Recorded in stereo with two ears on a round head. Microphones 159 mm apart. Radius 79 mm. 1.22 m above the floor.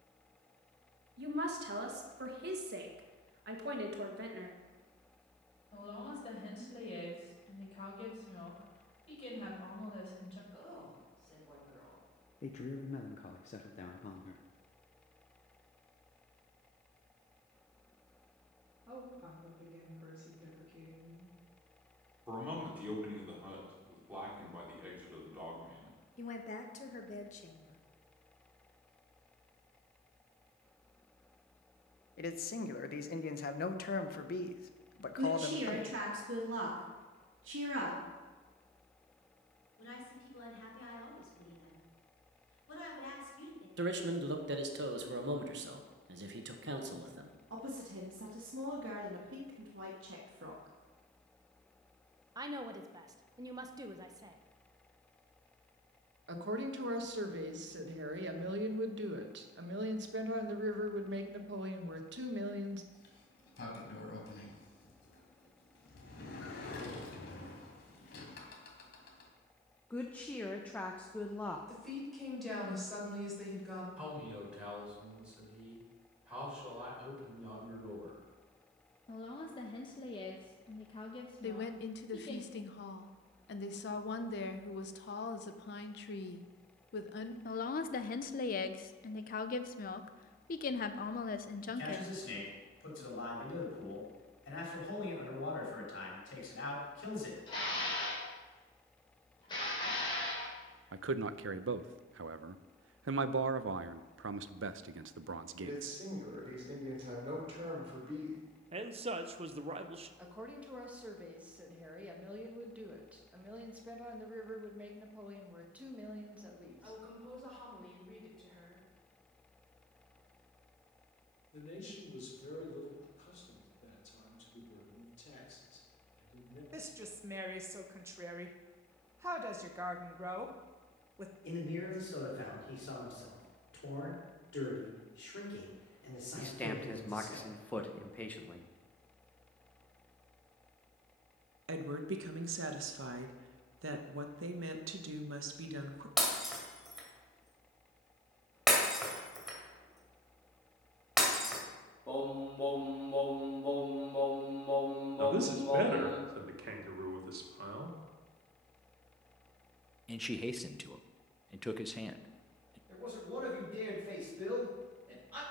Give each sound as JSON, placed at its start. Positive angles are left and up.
{"t": 1.2, "sound": "a woman speaking", "side_deg": -60, "distance_m": 1.6}
{"t": 5.7, "sound": "a woman speaking", "side_deg": 35, "distance_m": 5.5}
{"t": 10.5, "sound": "a woman speaking", "side_deg": 10, "distance_m": 4.0}
{"t": 12.4, "sound": "a man speaking", "side_deg": 40, "distance_m": 0.6}
{"t": 18.9, "sound": "a woman speaking", "side_deg": -10, "distance_m": 3.0}
{"t": 22.3, "sound": "a man speaking", "side_deg": -10, "distance_m": 2.5}
{"t": 26.2, "sound": "a woman speaking", "side_deg": 40, "distance_m": 1.2}
{"t": 32.2, "sound": "a man speaking", "side_deg": 55, "distance_m": 0.9}
{"t": 35.2, "sound": "a woman speaking", "side_deg": -75, "distance_m": 1.8}
{"t": 39.8, "sound": "a woman speaking", "side_deg": 80, "distance_m": 3.0}
{"t": 43.8, "sound": "a man speaking", "side_deg": -65, "distance_m": 1.2}
{"t": 47.5, "sound": "a woman speaking", "side_deg": -70, "distance_m": 1.4}
{"t": 52.4, "sound": "a woman speaking", "side_deg": -20, "distance_m": 0.8}
{"t": 56.3, "sound": "a woman speaking", "side_deg": -70, "distance_m": 1.2}
{"t": 62.9, "sound": "a sliding door", "side_deg": 60, "distance_m": 2.0}
{"t": 69.9, "sound": "a woman speaking", "side_deg": 10, "distance_m": 0.6}
{"t": 71.7, "sound": "a woman speaking", "side_deg": 0, "distance_m": 4.5}
{"t": 74.0, "sound": "a man speaking", "side_deg": -5, "distance_m": 5.5}
{"t": 79.1, "sound": "a woman speaking", "side_deg": 30, "distance_m": 0.8}
{"t": 81.4, "sound": "a woman speaking", "side_deg": 65, "distance_m": 0.8}
{"t": 87.5, "sound": "a woman speaking", "side_deg": 50, "distance_m": 0.7}
{"t": 91.7, "sound": "a man speaking", "side_deg": 80, "distance_m": 3.5}
{"t": 97.5, "sound": "dishes clattering", "side_deg": 25, "distance_m": 3.0}
{"t": 100.9, "sound": "a man speaking", "side_deg": -80, "distance_m": 0.5}
{"t": 105.6, "sound": "a man speaking", "side_deg": -30, "distance_m": 3.0}
{"t": 108.7, "sound": "a man speaking", "side_deg": -35, "distance_m": 0.7}
{"t": 110.2, "sound": "a woman speaking", "side_deg": -10, "distance_m": 1.2}
{"t": 116.8, "sound": "a woman speaking", "side_deg": 5, "distance_m": 4.5}
{"t": 121.5, "sound": "a man speaking", "side_deg": 45, "distance_m": 3.0}
{"t": 126.7, "sound": "a woman speaking", "side_deg": -15, "distance_m": 0.9}
{"t": 131.4, "sound": "a man speaking", "side_deg": 70, "distance_m": 3.5}
{"t": 136.4, "sound": "a man speaking", "side_deg": 10, "distance_m": 1.1}
{"t": 141.7, "sound": "a woman speaking", "side_deg": -80, "distance_m": 0.9}
{"t": 146.2, "sound": "breaking glass", "side_deg": 0, "distance_m": 2.0}
{"t": 152.1, "sound": "singing", "side_deg": 10, "distance_m": 2.0}
{"t": 155.2, "sound": "a man speaking", "side_deg": -60, "distance_m": 1.5}
{"t": 160.1, "sound": "a man speaking", "side_deg": 0, "distance_m": 0.5}
{"t": 162.9, "sound": "a man speaking", "side_deg": -15, "distance_m": 4.5}